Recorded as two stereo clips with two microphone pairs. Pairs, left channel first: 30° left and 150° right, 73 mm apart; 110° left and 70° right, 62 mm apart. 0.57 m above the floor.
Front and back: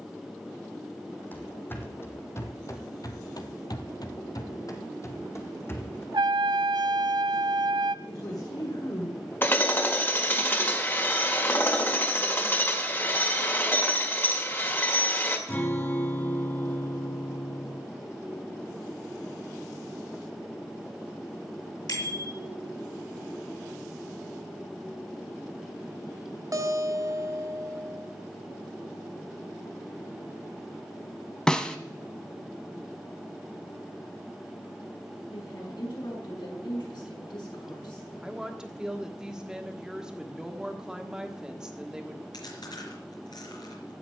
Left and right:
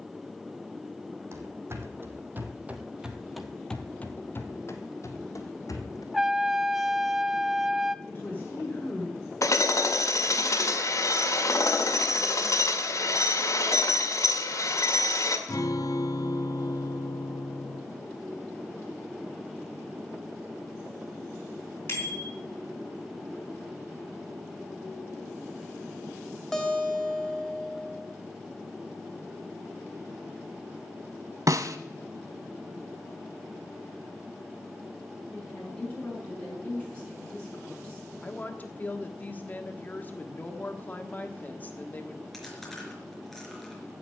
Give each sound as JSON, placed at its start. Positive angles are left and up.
{"t": 1.3, "sound": "running footsteps", "azimuth_deg": -30, "distance_m": 2.0}
{"t": 6.1, "sound": "a trumpet", "azimuth_deg": -160, "distance_m": 0.5}
{"t": 8.1, "sound": "a woman speaking", "azimuth_deg": 50, "distance_m": 2.5}
{"t": 9.4, "sound": "hammering", "azimuth_deg": 90, "distance_m": 1.8}
{"t": 15.5, "sound": "a guitar", "azimuth_deg": 90, "distance_m": 1.9}
{"t": 21.9, "sound": "a bicycle bell", "azimuth_deg": 55, "distance_m": 4.5}
{"t": 26.5, "sound": "a guitar", "azimuth_deg": -170, "distance_m": 2.0}
{"t": 31.5, "sound": "a snare drum", "azimuth_deg": -50, "distance_m": 1.0}
{"t": 35.3, "sound": "a woman speaking", "azimuth_deg": 40, "distance_m": 7.0}
{"t": 38.2, "sound": "a woman speaking", "azimuth_deg": 140, "distance_m": 1.4}
{"t": 42.3, "sound": "chewing", "azimuth_deg": 20, "distance_m": 4.5}